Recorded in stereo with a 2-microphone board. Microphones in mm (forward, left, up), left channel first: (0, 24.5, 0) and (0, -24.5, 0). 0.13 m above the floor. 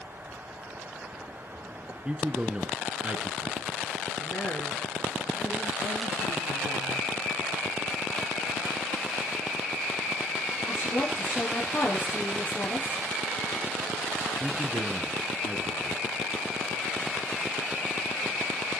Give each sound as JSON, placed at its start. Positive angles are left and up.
{"t": 2.0, "sound": "a man speaking", "side_deg": -25, "distance_m": 1.4}
{"t": 4.2, "sound": "a woman speaking", "side_deg": 25, "distance_m": 5.5}
{"t": 10.7, "sound": "a woman speaking", "side_deg": 40, "distance_m": 6.5}
{"t": 14.4, "sound": "a man speaking", "side_deg": -45, "distance_m": 2.5}